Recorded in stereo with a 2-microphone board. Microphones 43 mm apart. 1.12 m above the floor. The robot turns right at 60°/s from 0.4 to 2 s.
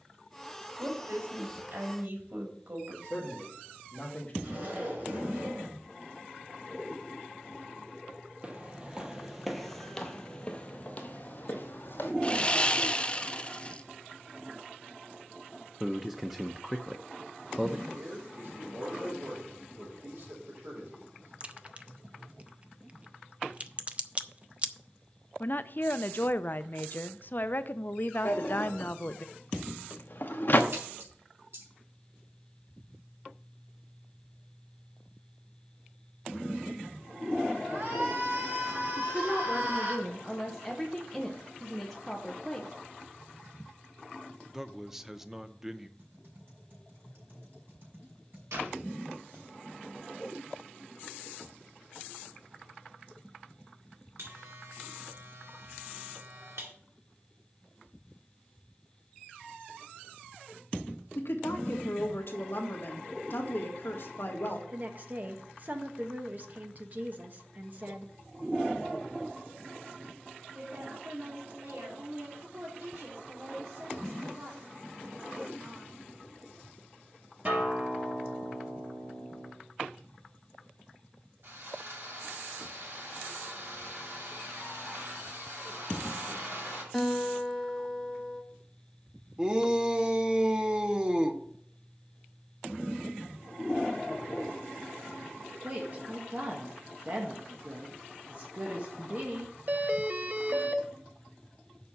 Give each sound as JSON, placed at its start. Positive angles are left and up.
{"t": 0.8, "sound": "a woman speaking", "azimuth_deg": -130, "distance_m": 2.5}
{"t": 3.0, "sound": "a man speaking", "side_deg": 20, "distance_m": 1.5}
{"t": 4.4, "sound": "a zipper", "side_deg": -40, "distance_m": 4.5}
{"t": 8.4, "sound": "footsteps", "side_deg": -30, "distance_m": 1.5}
{"t": 12.2, "sound": "sawing", "side_deg": 25, "distance_m": 0.5}
{"t": 15.8, "sound": "a man speaking", "side_deg": -10, "distance_m": 0.6}
{"t": 17.9, "sound": "a man speaking", "side_deg": -70, "distance_m": 4.0}
{"t": 21.4, "sound": "a crack", "side_deg": -35, "distance_m": 0.6}
{"t": 25.4, "sound": "a woman speaking", "side_deg": 50, "distance_m": 0.5}
{"t": 28.2, "sound": "a drawer", "side_deg": 50, "distance_m": 0.9}
{"t": 30.7, "sound": "a splash", "side_deg": -65, "distance_m": 3.5}
{"t": 37.6, "sound": "a shout", "side_deg": -60, "distance_m": 5.5}
{"t": 39.0, "sound": "a woman speaking", "side_deg": 5, "distance_m": 1.0}
{"t": 44.5, "sound": "a man speaking", "side_deg": -10, "distance_m": 0.6}
{"t": 46.0, "sound": "typing on a keyboard", "side_deg": -60, "distance_m": 5.5}
{"t": 48.5, "sound": "a door slam", "side_deg": -80, "distance_m": 4.0}
{"t": 54.2, "sound": "a buzzer", "side_deg": -85, "distance_m": 2.0}
{"t": 61.1, "sound": "a woman speaking", "side_deg": 60, "distance_m": 1.9}
{"t": 64.7, "sound": "a woman speaking", "side_deg": -40, "distance_m": 1.2}
{"t": 70.5, "sound": "a woman speaking", "side_deg": -60, "distance_m": 2.5}
{"t": 77.5, "sound": "a guitar", "side_deg": -35, "distance_m": 4.0}
{"t": 81.4, "sound": "sawing", "side_deg": -60, "distance_m": 5.5}
{"t": 86.9, "sound": "a guitar", "side_deg": -5, "distance_m": 1.9}
{"t": 89.4, "sound": "a shout", "side_deg": -20, "distance_m": 0.8}
{"t": 95.6, "sound": "a woman speaking", "side_deg": -40, "distance_m": 1.4}
{"t": 99.7, "sound": "a doorbell", "side_deg": -40, "distance_m": 0.8}